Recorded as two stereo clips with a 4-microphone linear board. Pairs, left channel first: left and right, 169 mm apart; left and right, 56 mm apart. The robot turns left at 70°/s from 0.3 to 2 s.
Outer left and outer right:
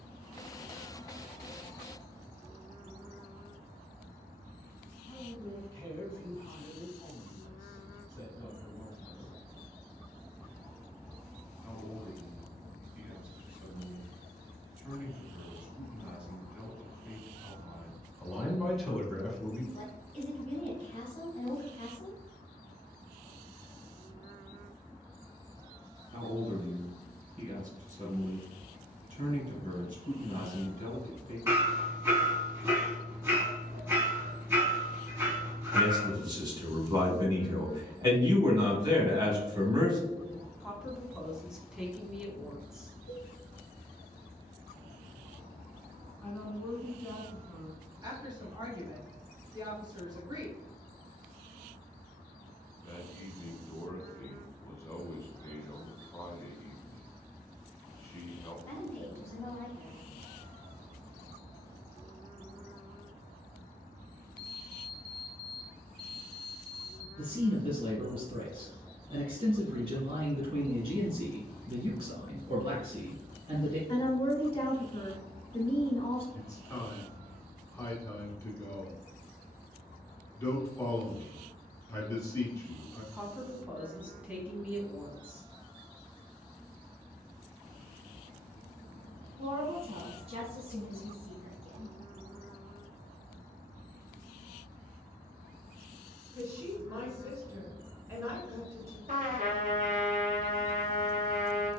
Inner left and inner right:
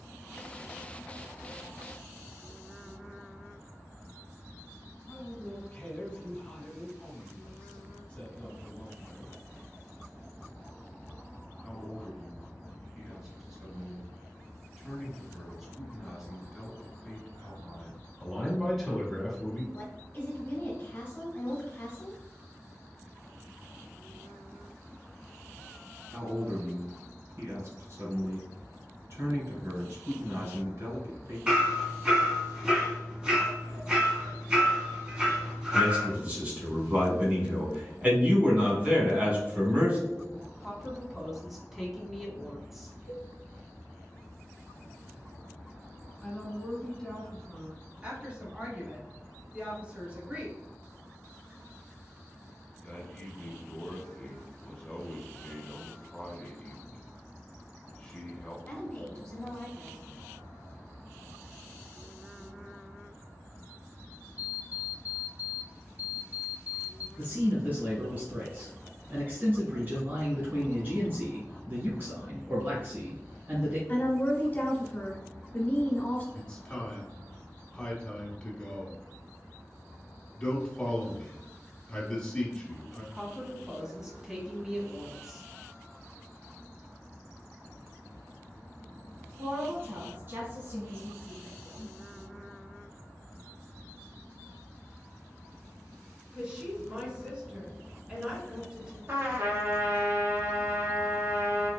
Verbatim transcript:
A line by telegraph will be How old are you? He asked suddenly, turning to her and scrutinizing the delicate face. Yes, little sister, replied Benito, and you were not there to ask for mercy. Papa proposes taking me at once. An unworthy doubt of her. After some argument, the officers agreed. That evening, Dorothy was always paid on Friday evening. She helped. And the page was in the library. The scene of this labor was Thrace, an extensive region lying between the Aegean Sea, the Euxine, or Black Sea, and the da- An unworthy doubt of her, the mean also. It's time. High time to go. Don't follow me. I beseech you. I... Papa proposes taking me at once. Flora will tell us just as soon as we see her again. Because she's my sister, and I've got to...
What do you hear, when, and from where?
5.1 s a man speaking: 20° left (ahead or behind), 1.7 m
11.6 s a man speaking: 5° right (ahead or behind), 1.5 m
18.2 s a man speaking: centre (ahead or behind), 1.4 m
19.7 s a woman speaking: 30° left (ahead or behind), 1.4 m
26.1 s a man speaking: 55° right (ahead or behind), 2.0 m
31.5 s hammering: 15° right (ahead or behind), 1.5 m
35.8 s a man speaking: 25° right (ahead or behind), 1.4 m
40.6 s a woman speaking: 5° right (ahead or behind), 1.1 m
43.1 s a cowbell: 55° right (ahead or behind), 1.8 m
46.2 s a woman speaking: 10° left (ahead or behind), 1.6 m
48.0 s a woman speaking: 25° right (ahead or behind), 1.6 m
52.8 s a man speaking: 20° left (ahead or behind), 1.1 m
58.6 s a woman speaking: 15° left (ahead or behind), 1.4 m
64.4 s an alarm clock: 30° right (ahead or behind), 0.9 m
67.2 s a man speaking: 40° right (ahead or behind), 1.4 m
73.9 s a woman speaking: 35° left (ahead or behind), 1.1 m
76.3 s a man speaking: 20° left (ahead or behind), 1.0 m
83.1 s a woman speaking: 10° right (ahead or behind), 1.1 m
89.4 s a woman speaking: 45° right (ahead or behind), 1.4 m
96.3 s a woman speaking: 15° right (ahead or behind), 1.7 m
99.1 s a trumpet: 50° right (ahead or behind), 1.0 m